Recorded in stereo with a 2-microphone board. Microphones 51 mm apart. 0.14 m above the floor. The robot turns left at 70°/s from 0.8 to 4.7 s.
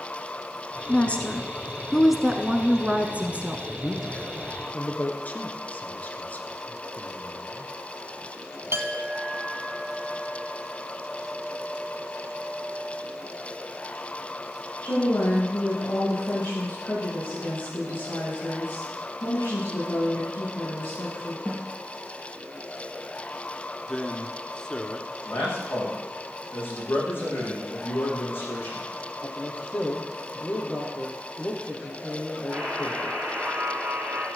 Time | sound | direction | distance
0.9 | a woman speaking | 30° left (ahead or behind) | 1.3 m
3.7 | a man speaking | 25° right (ahead or behind) | 2.5 m
8.7 | a clink | 50° right (ahead or behind) | 1.9 m
14.8 | a woman speaking | 40° left (ahead or behind) | 8.5 m
21.4 | a snare drum | 30° right (ahead or behind) | 6.5 m
23.9 | a man speaking | 15° left (ahead or behind) | 1.5 m
25.2 | a man speaking | 40° left (ahead or behind) | 9 m
29.2 | a man speaking | 25° left (ahead or behind) | 4 m
32.5 | a buzzer | 30° right (ahead or behind) | 4.5 m